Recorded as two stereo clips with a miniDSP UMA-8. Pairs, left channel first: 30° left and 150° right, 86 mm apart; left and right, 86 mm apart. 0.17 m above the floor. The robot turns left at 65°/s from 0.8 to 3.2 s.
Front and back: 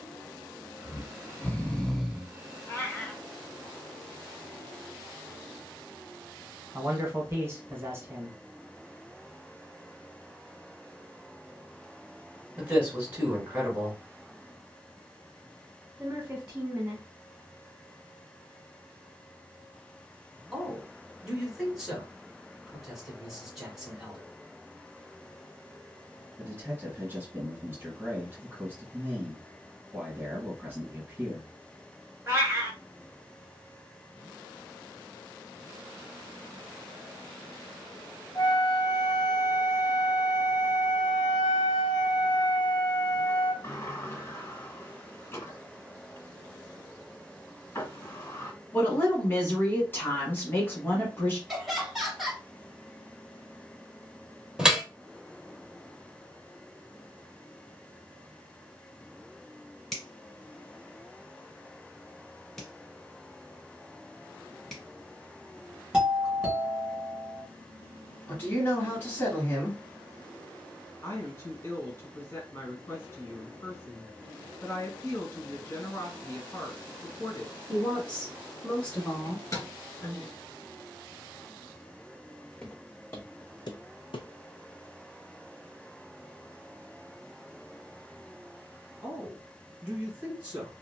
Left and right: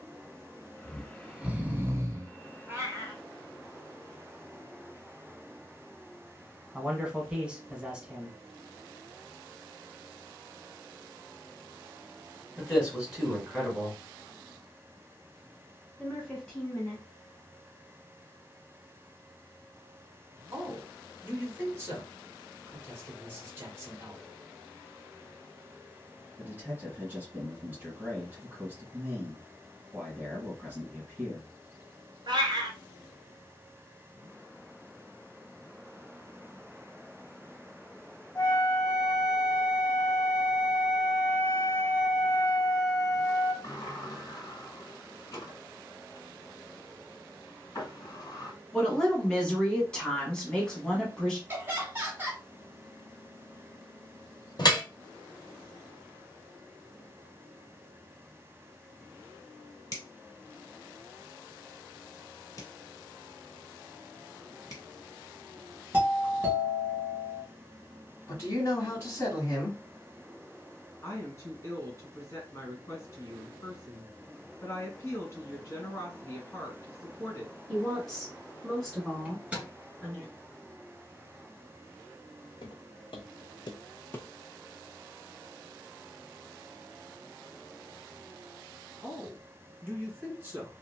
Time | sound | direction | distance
0.8 | snoring | 15° left | 0.6 m
2.7 | a cat meowing | 25° right | 1.1 m
6.7 | a man speaking | 160° right | 1.1 m
12.6 | a man speaking | 175° left | 1.2 m
16.0 | a woman speaking | 150° left | 1.9 m
20.5 | a man speaking | 70° right | 1.8 m
26.4 | a man speaking | 120° right | 1.5 m
32.3 | a cat meowing | 90° right | 1.0 m
38.4 | a flute | 50° left | 0.9 m
43.6 | a sliding door | 75° left | 2 m
48.7 | a woman speaking | 20° left | 1.3 m
51.5 | laughter | 70° right | 1.0 m
54.6 | dripping | 125° left | 0.9 m
59.9 | a finger snap | 115° left | 1.3 m
65.9 | a doorbell | 90° right | 1.4 m
68.3 | a man speaking | 80° left | 1.5 m
71.0 | a woman speaking | 70° left | 2.0 m
77.7 | a woman speaking | 5° left | 1.5 m
79.2 | a microwave | 15° right | 1.7 m
82.6 | footsteps | 105° left | 0.9 m
89.0 | a man speaking | 120° right | 1.2 m